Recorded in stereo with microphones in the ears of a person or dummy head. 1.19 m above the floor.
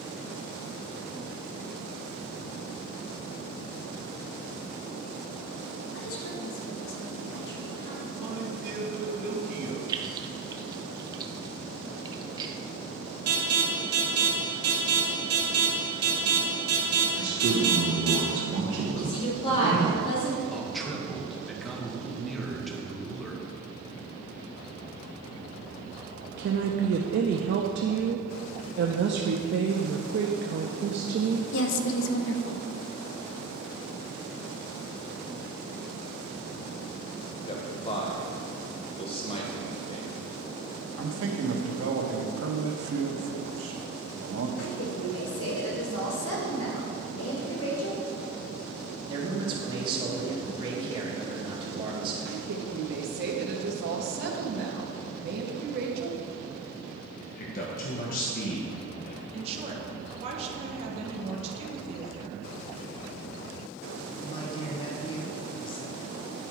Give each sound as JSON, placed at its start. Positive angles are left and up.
{"t": 6.0, "sound": "a woman speaking", "side_deg": 60, "distance_m": 1.3}
{"t": 8.1, "sound": "a man speaking", "side_deg": -50, "distance_m": 1.7}
{"t": 9.9, "sound": "keys jangling", "side_deg": -20, "distance_m": 0.6}
{"t": 13.3, "sound": "an alarm", "side_deg": -50, "distance_m": 2.0}
{"t": 17.2, "sound": "a man speaking", "side_deg": -60, "distance_m": 1.2}
{"t": 19.0, "sound": "a woman speaking", "side_deg": 35, "distance_m": 2.5}
{"t": 20.5, "sound": "a man speaking", "side_deg": 5, "distance_m": 1.2}
{"t": 26.4, "sound": "a woman speaking", "side_deg": -60, "distance_m": 0.5}
{"t": 31.5, "sound": "a woman speaking", "side_deg": 70, "distance_m": 0.8}
{"t": 37.5, "sound": "a man speaking", "side_deg": 25, "distance_m": 1.0}
{"t": 41.0, "sound": "a man speaking", "side_deg": -80, "distance_m": 1.0}
{"t": 44.6, "sound": "a woman speaking", "side_deg": 65, "distance_m": 1.8}
{"t": 49.1, "sound": "a man speaking", "side_deg": -25, "distance_m": 2.0}
{"t": 52.2, "sound": "a woman speaking", "side_deg": -50, "distance_m": 0.9}
{"t": 57.2, "sound": "a man speaking", "side_deg": 50, "distance_m": 1.0}
{"t": 59.3, "sound": "a woman speaking", "side_deg": -30, "distance_m": 1.2}
{"t": 64.2, "sound": "a man speaking", "side_deg": 35, "distance_m": 1.1}